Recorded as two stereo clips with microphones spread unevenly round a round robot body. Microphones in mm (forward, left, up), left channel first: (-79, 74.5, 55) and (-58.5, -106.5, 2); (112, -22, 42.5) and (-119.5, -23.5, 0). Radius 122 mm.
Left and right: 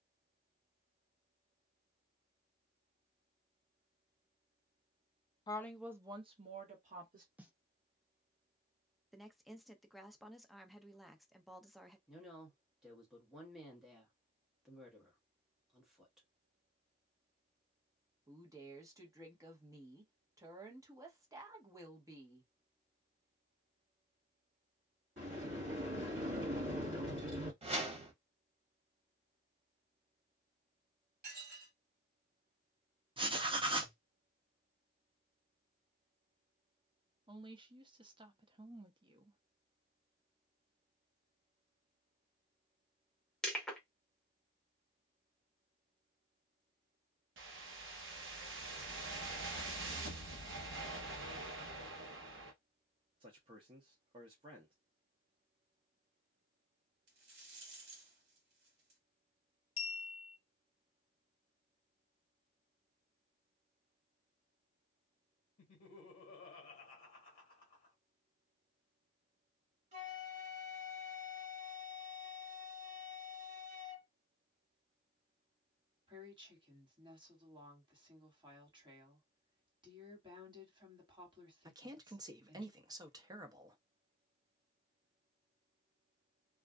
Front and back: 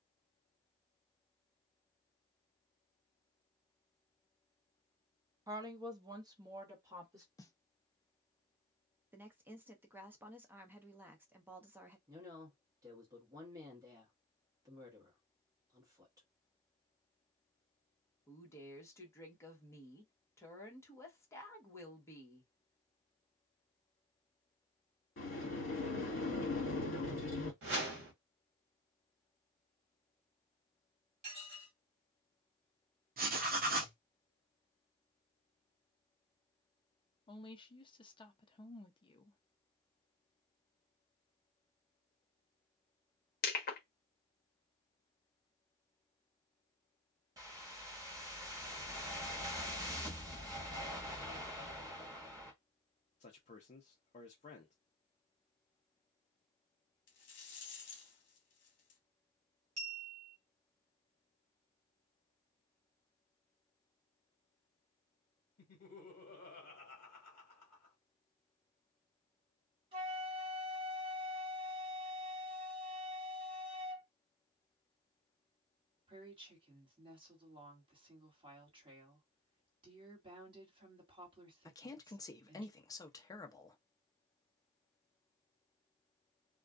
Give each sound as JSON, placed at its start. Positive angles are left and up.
{"t": 5.5, "sound": "a woman speaking", "azimuth_deg": 170, "distance_m": 0.5}
{"t": 7.4, "sound": "a snare drum", "azimuth_deg": -80, "distance_m": 0.6}
{"t": 9.1, "sound": "a woman speaking", "azimuth_deg": -135, "distance_m": 0.5}
{"t": 12.1, "sound": "a woman speaking", "azimuth_deg": -140, "distance_m": 1.1}
{"t": 18.3, "sound": "a woman speaking", "azimuth_deg": -85, "distance_m": 1.0}
{"t": 25.2, "sound": "a sliding door", "azimuth_deg": -55, "distance_m": 1.7}
{"t": 27.6, "sound": "a whoosh", "azimuth_deg": -140, "distance_m": 1.2}
{"t": 31.2, "sound": "dishes clattering", "azimuth_deg": -115, "distance_m": 1.6}
{"t": 33.2, "sound": "writing", "azimuth_deg": -135, "distance_m": 0.7}
{"t": 37.3, "sound": "a woman speaking", "azimuth_deg": -70, "distance_m": 0.6}
{"t": 43.4, "sound": "crushing", "azimuth_deg": -20, "distance_m": 0.9}
{"t": 47.4, "sound": "a whoosh", "azimuth_deg": -100, "distance_m": 1.0}
{"t": 53.2, "sound": "a man speaking", "azimuth_deg": -60, "distance_m": 0.7}
{"t": 57.1, "sound": "a rattle", "azimuth_deg": -40, "distance_m": 1.1}
{"t": 59.8, "sound": "a clink", "azimuth_deg": 160, "distance_m": 1.2}
{"t": 65.6, "sound": "laughter", "azimuth_deg": 50, "distance_m": 0.9}
{"t": 69.9, "sound": "a flute", "azimuth_deg": -120, "distance_m": 1.6}
{"t": 76.1, "sound": "a woman speaking", "azimuth_deg": -125, "distance_m": 1.7}
{"t": 81.7, "sound": "a woman speaking", "azimuth_deg": -80, "distance_m": 0.6}